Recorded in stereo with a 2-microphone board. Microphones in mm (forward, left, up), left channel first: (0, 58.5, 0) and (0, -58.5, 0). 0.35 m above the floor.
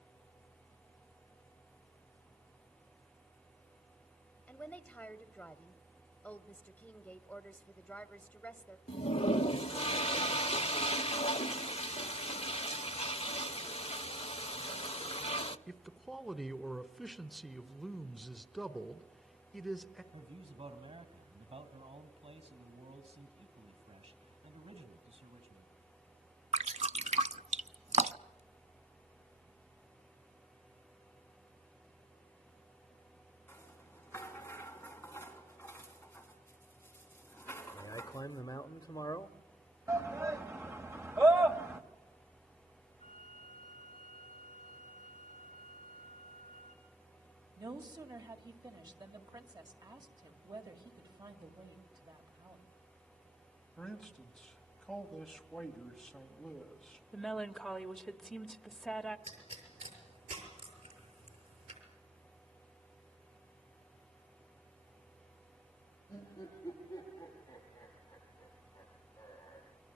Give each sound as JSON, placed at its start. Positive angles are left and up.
{"t": 4.5, "sound": "a woman speaking", "side_deg": 10, "distance_m": 0.9}
{"t": 8.9, "sound": "a toilet flushing", "side_deg": 60, "distance_m": 0.6}
{"t": 15.7, "sound": "a man speaking", "side_deg": 0, "distance_m": 1.1}
{"t": 20.1, "sound": "a man speaking", "side_deg": -65, "distance_m": 2.0}
{"t": 26.5, "sound": "dripping", "side_deg": -70, "distance_m": 0.6}
{"t": 33.5, "sound": "a rattle", "side_deg": 15, "distance_m": 3.0}
{"t": 37.7, "sound": "a man speaking", "side_deg": 35, "distance_m": 1.0}
{"t": 39.9, "sound": "a shout", "side_deg": -25, "distance_m": 1.8}
{"t": 43.0, "sound": "a flute", "side_deg": 65, "distance_m": 6.5}
{"t": 47.6, "sound": "a woman speaking", "side_deg": -35, "distance_m": 1.9}
{"t": 53.8, "sound": "a man speaking", "side_deg": 5, "distance_m": 2.0}
{"t": 57.1, "sound": "a woman speaking", "side_deg": 0, "distance_m": 1.2}
{"t": 59.3, "sound": "a pop", "side_deg": -70, "distance_m": 6.5}
{"t": 66.1, "sound": "laughter", "side_deg": 25, "distance_m": 8.5}